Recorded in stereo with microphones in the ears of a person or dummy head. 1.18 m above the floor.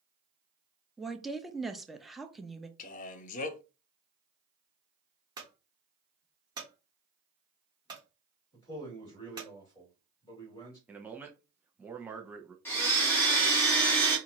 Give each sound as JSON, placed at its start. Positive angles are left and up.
{"t": 1.0, "sound": "a woman speaking", "side_deg": -5, "distance_m": 0.6}
{"t": 2.8, "sound": "a man speaking", "side_deg": 40, "distance_m": 0.6}
{"t": 5.4, "sound": "a clunk", "side_deg": -15, "distance_m": 1.2}
{"t": 8.5, "sound": "a man speaking", "side_deg": 30, "distance_m": 2.5}
{"t": 10.9, "sound": "a man speaking", "side_deg": 0, "distance_m": 0.6}
{"t": 12.7, "sound": "a blender", "side_deg": 20, "distance_m": 1.2}